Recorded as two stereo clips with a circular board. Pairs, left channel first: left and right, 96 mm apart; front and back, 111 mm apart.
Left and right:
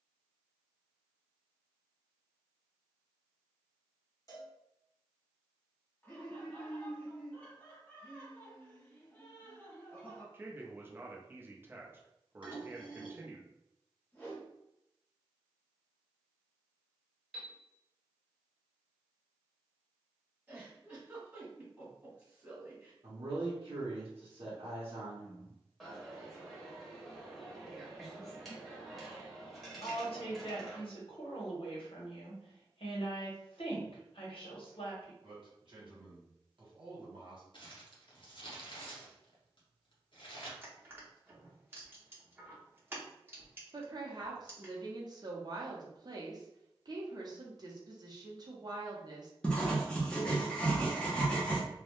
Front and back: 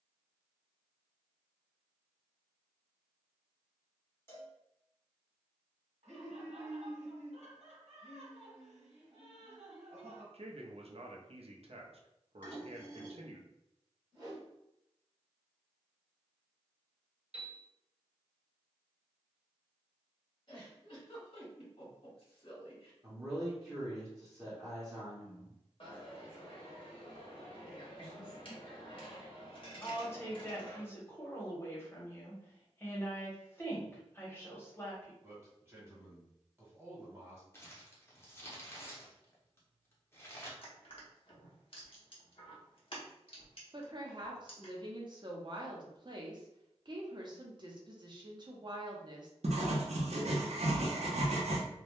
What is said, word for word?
Shaving was not an easy task, for his hand continued. I'm really curious to set eyes on him. I'll take that piece of coral away from you, and I think I shall slap you. But, gentlemen, of all the masks. But perhaps living in so wild a place gave her some disposition to wildness.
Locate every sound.
4.3 s a cowbell: 55° left, 1.0 m
6.0 s laughter: 165° left, 1.1 m
10.3 s a man speaking: 155° right, 0.5 m
12.4 s dishes clattering: 70° left, 1.1 m
14.1 s a whoosh: 150° left, 1.2 m
17.3 s a piano: 175° right, 0.9 m
20.5 s a giggle: 20° right, 1.2 m
23.0 s a man speaking: 115° right, 0.8 m
25.8 s a dropped coin: straight ahead, 0.9 m
29.8 s a woman speaking: 70° left, 0.9 m
35.2 s a man speaking: 115° right, 1.1 m
37.5 s crumpling: 65° left, 0.7 m
40.6 s crushing: 25° right, 0.7 m
43.7 s a woman speaking: 135° right, 0.6 m
49.4 s writing: 170° left, 0.6 m